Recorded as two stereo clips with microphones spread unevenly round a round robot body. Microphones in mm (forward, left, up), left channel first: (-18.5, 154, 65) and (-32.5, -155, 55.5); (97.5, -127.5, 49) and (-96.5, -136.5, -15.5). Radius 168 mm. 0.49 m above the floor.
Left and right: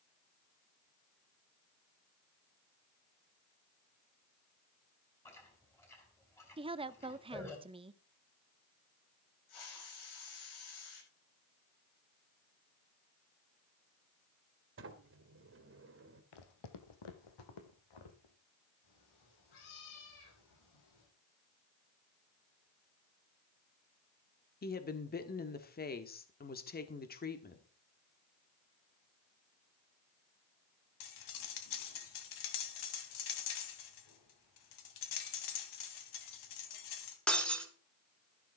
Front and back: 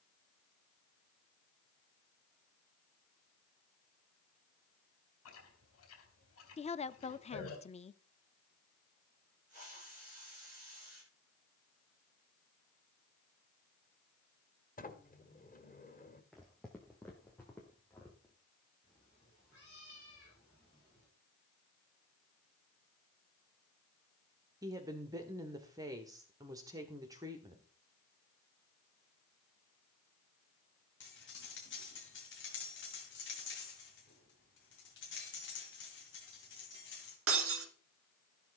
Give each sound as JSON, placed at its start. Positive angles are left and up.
{"t": 5.2, "sound": "chewing", "azimuth_deg": 5, "distance_m": 3.0}
{"t": 6.6, "sound": "a woman speaking", "azimuth_deg": -55, "distance_m": 0.7}
{"t": 9.5, "sound": "a hiss", "azimuth_deg": 115, "distance_m": 10.0}
{"t": 14.8, "sound": "a sliding door", "azimuth_deg": -50, "distance_m": 2.0}
{"t": 16.3, "sound": "footsteps", "azimuth_deg": 85, "distance_m": 1.4}
{"t": 18.8, "sound": "a cat meowing", "azimuth_deg": 85, "distance_m": 5.5}
{"t": 24.6, "sound": "a woman speaking", "azimuth_deg": 140, "distance_m": 1.5}
{"t": 31.0, "sound": "cutlery clinking", "azimuth_deg": 60, "distance_m": 2.5}
{"t": 37.3, "sound": "breaking glass", "azimuth_deg": 175, "distance_m": 2.5}